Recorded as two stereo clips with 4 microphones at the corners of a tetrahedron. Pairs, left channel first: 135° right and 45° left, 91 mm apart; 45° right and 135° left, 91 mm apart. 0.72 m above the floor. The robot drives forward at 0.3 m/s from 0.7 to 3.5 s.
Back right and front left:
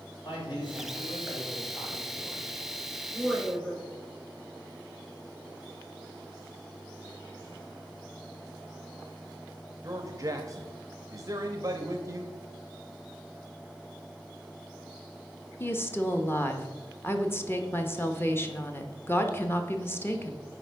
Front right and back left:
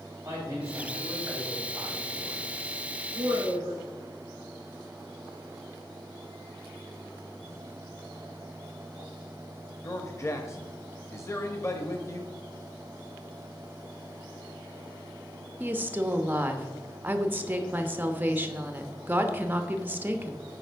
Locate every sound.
0.2 s a man speaking: 165° right, 4 m; by 2.5 s 170° right, 4.5 m
3.1 s a woman speaking: 160° left, 3.5 m
9.8 s a man speaking: 5° left, 0.7 m
15.6 s a woman speaking: 175° right, 0.8 m